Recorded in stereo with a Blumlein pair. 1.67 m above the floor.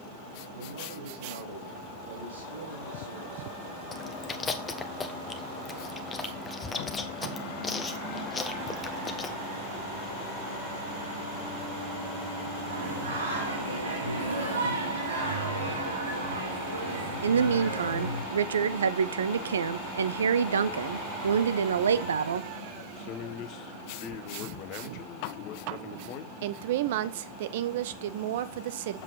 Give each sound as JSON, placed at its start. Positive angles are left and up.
{"t": 0.5, "sound": "a man speaking", "azimuth_deg": -65, "distance_m": 3.5}
{"t": 3.9, "sound": "chewing", "azimuth_deg": 15, "distance_m": 1.0}
{"t": 12.7, "sound": "singing", "azimuth_deg": -70, "distance_m": 4.0}
{"t": 17.2, "sound": "a woman speaking", "azimuth_deg": -65, "distance_m": 0.6}
{"t": 22.9, "sound": "a man speaking", "azimuth_deg": 40, "distance_m": 1.1}
{"t": 26.4, "sound": "a woman speaking", "azimuth_deg": -55, "distance_m": 0.8}